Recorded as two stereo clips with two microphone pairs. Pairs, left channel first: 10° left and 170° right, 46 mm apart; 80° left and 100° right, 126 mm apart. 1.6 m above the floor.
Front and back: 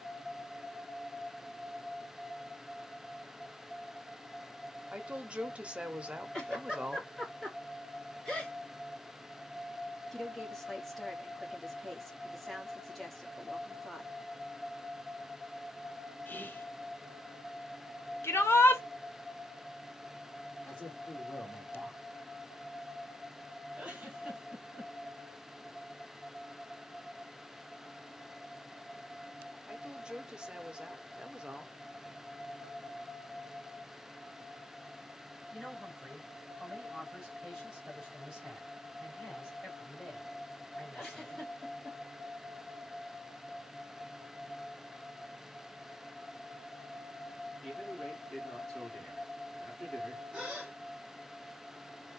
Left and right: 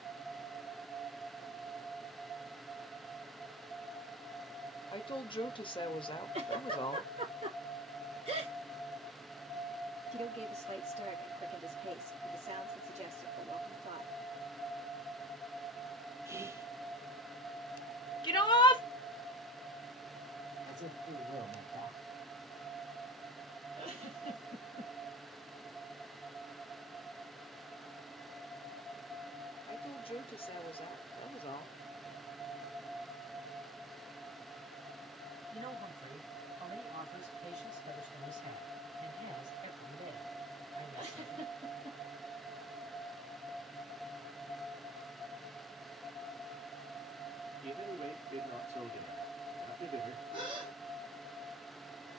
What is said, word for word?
I told Joe to say I was out. That was all. Guido gave a slight start and quickened his pace, with the sounds that suggested a welcome thought. Get off! As if free will meant that. I told Joe to say I was out. That was all. You know, Humphrey, Pauline offers Patience Featherstone his hat, and has every day. I will say. Even Wake did not so dare. After dinner,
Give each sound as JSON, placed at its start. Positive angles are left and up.
{"t": 4.9, "sound": "a woman speaking", "azimuth_deg": 125, "distance_m": 0.8}
{"t": 6.3, "sound": "a giggle", "azimuth_deg": -70, "distance_m": 3.0}
{"t": 10.1, "sound": "a woman speaking", "azimuth_deg": -75, "distance_m": 1.3}
{"t": 16.2, "sound": "whispering", "azimuth_deg": -30, "distance_m": 0.6}
{"t": 18.2, "sound": "a shout", "azimuth_deg": 25, "distance_m": 1.2}
{"t": 20.6, "sound": "a man speaking", "azimuth_deg": -85, "distance_m": 2.0}
{"t": 23.8, "sound": "a giggle", "azimuth_deg": -105, "distance_m": 2.0}
{"t": 29.7, "sound": "a woman speaking", "azimuth_deg": 120, "distance_m": 0.8}
{"t": 35.5, "sound": "a man speaking", "azimuth_deg": -85, "distance_m": 3.5}
{"t": 40.9, "sound": "a giggle", "azimuth_deg": -70, "distance_m": 2.5}
{"t": 47.6, "sound": "a man speaking", "azimuth_deg": -75, "distance_m": 1.9}
{"t": 50.3, "sound": "a gasp", "azimuth_deg": -100, "distance_m": 1.7}